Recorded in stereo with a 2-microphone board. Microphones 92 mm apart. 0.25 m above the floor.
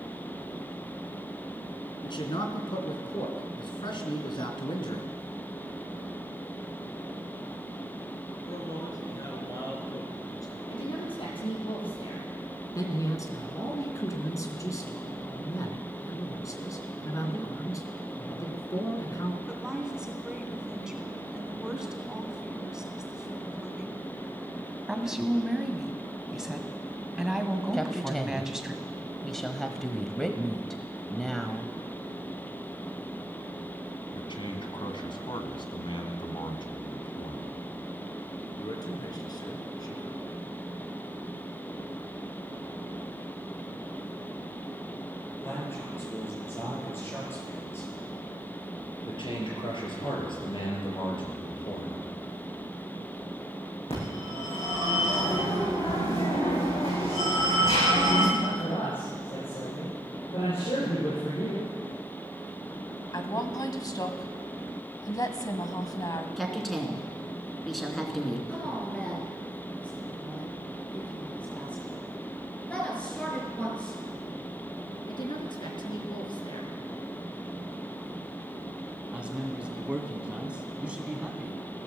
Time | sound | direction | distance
2.0 | a man speaking | 55° left (ahead or behind) | 2.5 m
8.4 | a man speaking | 40° left (ahead or behind) | 3.5 m
10.7 | a woman speaking | 65° left (ahead or behind) | 6 m
12.8 | a man speaking | 35° left (ahead or behind) | 2 m
19.5 | a woman speaking | 10° right (ahead or behind) | 2.5 m
24.9 | a woman speaking | 5° right (ahead or behind) | 1.7 m
27.7 | a woman speaking | 5° left (ahead or behind) | 1.0 m
34.1 | a man speaking | 55° left (ahead or behind) | 1.7 m
38.6 | a man speaking | 45° left (ahead or behind) | 3 m
45.4 | a man speaking | 25° left (ahead or behind) | 6.5 m
49.0 | a man speaking | 60° left (ahead or behind) | 5.5 m
53.9 | a phone ringing | 85° left | 9.5 m
58.4 | a man speaking | 65° left (ahead or behind) | 7 m
63.1 | a woman speaking | 40° left (ahead or behind) | 1.4 m
66.4 | a woman speaking | centre (ahead or behind) | 2.5 m
68.5 | a woman speaking | 15° left (ahead or behind) | 4.5 m
75.1 | a woman speaking | 55° left (ahead or behind) | 3 m
79.1 | a man speaking | 15° right (ahead or behind) | 2.5 m